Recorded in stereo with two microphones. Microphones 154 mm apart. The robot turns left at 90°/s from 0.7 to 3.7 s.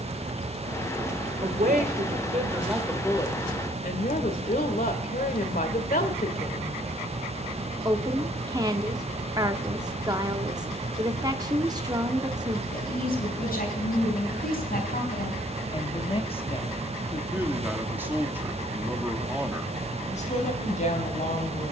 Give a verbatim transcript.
A wave hit the prisoner like a bullet, and here was ill luck carrying him by the belt again. Open-handed, artless, guileless, with affection strong but simple. The ease with which I can move increased my confidence. And the next day, he grew that of a soldier in order of honor, and strode up and down the long room.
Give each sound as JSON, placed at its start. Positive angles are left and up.
{"t": 1.4, "sound": "a woman speaking", "azimuth_deg": -50, "distance_m": 1.7}
{"t": 7.8, "sound": "a woman speaking", "side_deg": -25, "distance_m": 0.9}
{"t": 12.7, "sound": "a woman speaking", "side_deg": 70, "distance_m": 4.5}
{"t": 15.7, "sound": "a woman speaking", "side_deg": 40, "distance_m": 0.9}
{"t": 17.3, "sound": "a man speaking", "side_deg": -15, "distance_m": 1.1}
{"t": 20.1, "sound": "a woman speaking", "side_deg": 50, "distance_m": 3.0}